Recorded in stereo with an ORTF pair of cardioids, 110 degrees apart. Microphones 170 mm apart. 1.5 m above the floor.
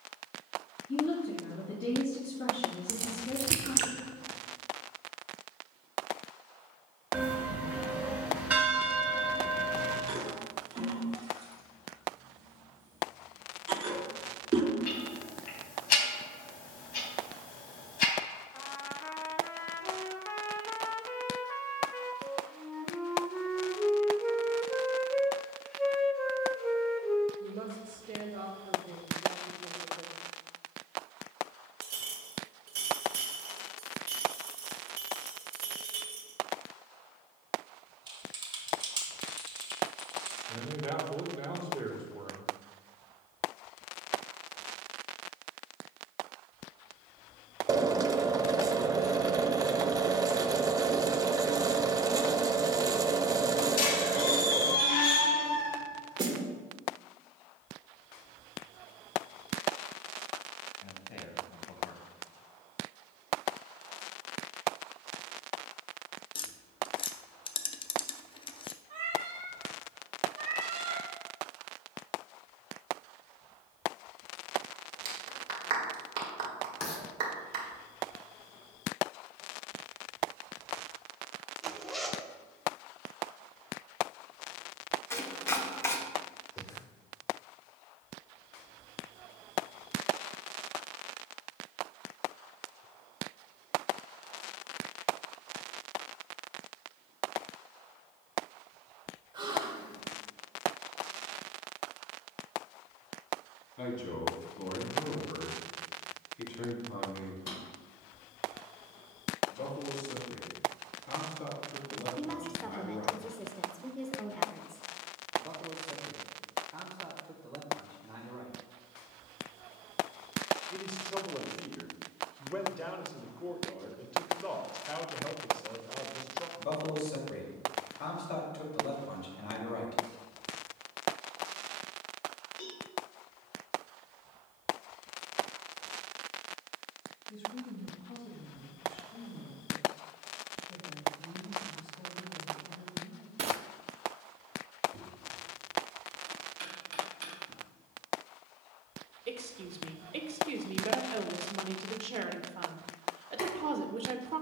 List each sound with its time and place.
0.9 s a woman speaking: 30° left, 3 m
2.9 s a crack: 50° right, 0.8 m
7.1 s a bell: 10° right, 1.9 m
10.1 s a toilet flushing: 35° right, 2 m
14.9 s ticking: 60° left, 3.5 m
18.5 s a trumpet: 15° left, 0.9 m
22.2 s a flute: 5° left, 0.7 m
27.4 s a woman speaking: 55° right, 1.8 m
31.8 s a clink: 60° right, 2 m
38.1 s typing on a keyboard: 25° right, 1.7 m
40.5 s a man speaking: 30° right, 1.5 m
47.7 s a drill: 20° right, 0.5 m
53.8 s a squeak: 60° left, 1.2 m
56.2 s a snare drum: 25° right, 1.7 m
60.8 s a man speaking: 70° left, 1.4 m
66.3 s tapping: 30° left, 0.5 m
68.9 s a cat meowing: 55° right, 2.5 m
75.0 s a clap: 65° right, 1.7 m
76.8 s writing: 40° left, 2 m
81.6 s a zipper: straight ahead, 1.0 m
85.1 s chopping: 15° left, 0.9 m
86.6 s breathing: 20° left, 0.9 m
99.3 s a gasp: 25° right, 1.5 m
103.8 s a man speaking: 55° left, 3 m
107.5 s a drawer: 25° left, 2.5 m
109.5 s a man speaking: 55° left, 3.5 m
112.2 s a woman speaking: 5° left, 0.8 m
115.4 s a man speaking: 20° right, 1.5 m
120.7 s a man speaking: 5° left, 1.4 m
126.6 s a man speaking: 65° left, 2.5 m
132.6 s a cowbell: 60° left, 3.5 m
137.3 s a woman speaking: 65° left, 2.5 m
143.4 s crushing: 40° right, 0.6 m
144.9 s knocking: 65° right, 2.5 m
149.3 s a woman speaking: 40° right, 1.0 m
153.4 s boiling: 65° left, 2 m